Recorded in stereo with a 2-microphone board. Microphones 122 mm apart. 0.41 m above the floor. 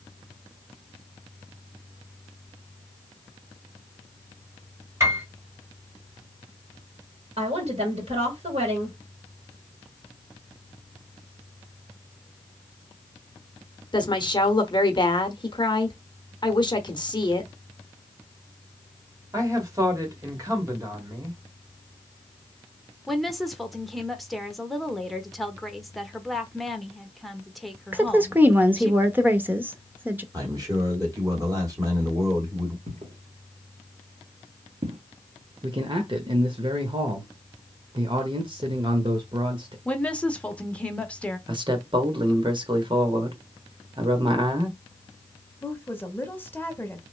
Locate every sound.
5.0 s a piano: 25° right (ahead or behind), 2 m
7.4 s a woman speaking: 55° right (ahead or behind), 2.5 m
13.9 s a woman speaking: 40° left (ahead or behind), 1.0 m
19.3 s a man speaking: 30° right (ahead or behind), 1.8 m
23.1 s a woman speaking: centre (ahead or behind), 0.9 m
27.9 s a woman speaking: 15° right (ahead or behind), 0.8 m
30.3 s a man speaking: 30° right (ahead or behind), 2 m
32.9 s footsteps: 75° right (ahead or behind), 2.5 m; by 35.0 s 60° right (ahead or behind), 1.4 m
35.6 s a man speaking: 45° right (ahead or behind), 1.0 m
39.9 s a woman speaking: 10° left (ahead or behind), 0.8 m
41.5 s a man speaking: 40° right (ahead or behind), 1.2 m
45.6 s a woman speaking: 15° left (ahead or behind), 1.2 m